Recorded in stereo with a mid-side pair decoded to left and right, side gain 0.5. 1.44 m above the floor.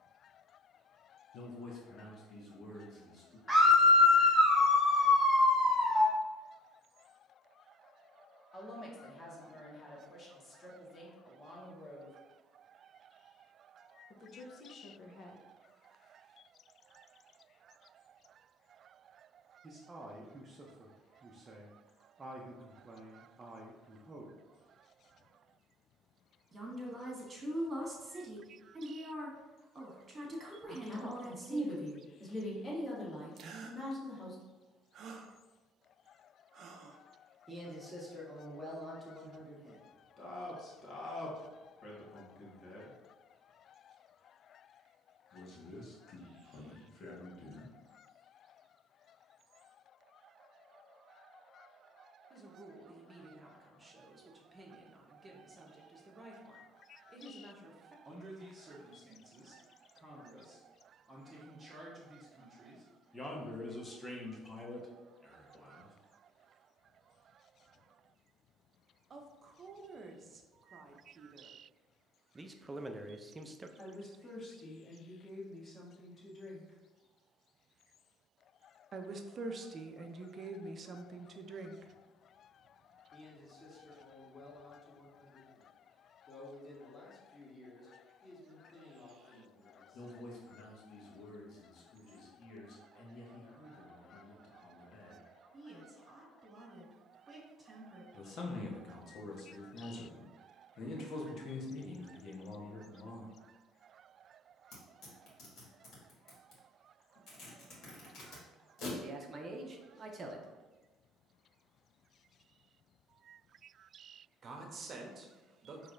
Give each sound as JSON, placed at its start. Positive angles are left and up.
{"t": 1.3, "sound": "a man speaking", "azimuth_deg": 70, "distance_m": 0.7}
{"t": 3.5, "sound": "a scream", "azimuth_deg": 5, "distance_m": 0.7}
{"t": 8.5, "sound": "a woman speaking", "azimuth_deg": 30, "distance_m": 1.5}
{"t": 14.1, "sound": "a woman speaking", "azimuth_deg": 50, "distance_m": 0.9}
{"t": 19.6, "sound": "a man speaking", "azimuth_deg": -30, "distance_m": 0.7}
{"t": 26.5, "sound": "a woman speaking", "azimuth_deg": -30, "distance_m": 1.7}
{"t": 30.7, "sound": "a woman speaking", "azimuth_deg": 30, "distance_m": 1.9}
{"t": 33.4, "sound": "a gasp", "azimuth_deg": -60, "distance_m": 0.5}
{"t": 37.5, "sound": "a man speaking", "azimuth_deg": -10, "distance_m": 1.6}
{"t": 40.2, "sound": "a man speaking", "azimuth_deg": 45, "distance_m": 1.6}
{"t": 45.3, "sound": "a man speaking", "azimuth_deg": 55, "distance_m": 1.5}
{"t": 52.3, "sound": "a woman speaking", "azimuth_deg": -25, "distance_m": 1.1}
{"t": 58.0, "sound": "a man speaking", "azimuth_deg": -15, "distance_m": 1.2}
{"t": 63.1, "sound": "a man speaking", "azimuth_deg": 20, "distance_m": 1.3}
{"t": 69.1, "sound": "a woman speaking", "azimuth_deg": -40, "distance_m": 0.7}
{"t": 72.3, "sound": "a man speaking", "azimuth_deg": -20, "distance_m": 0.5}
{"t": 73.8, "sound": "a woman speaking", "azimuth_deg": 35, "distance_m": 1.8}
{"t": 78.9, "sound": "a woman speaking", "azimuth_deg": -45, "distance_m": 0.5}
{"t": 83.1, "sound": "a man speaking", "azimuth_deg": 15, "distance_m": 1.7}
{"t": 89.9, "sound": "a man speaking", "azimuth_deg": 65, "distance_m": 1.4}
{"t": 95.5, "sound": "a woman speaking", "azimuth_deg": -25, "distance_m": 2.0}
{"t": 98.1, "sound": "a man speaking", "azimuth_deg": 55, "distance_m": 1.2}
{"t": 104.7, "sound": "tearing paper", "azimuth_deg": 70, "distance_m": 2.0}
{"t": 109.0, "sound": "a man speaking", "azimuth_deg": -40, "distance_m": 0.7}
{"t": 114.4, "sound": "a man speaking", "azimuth_deg": -50, "distance_m": 0.9}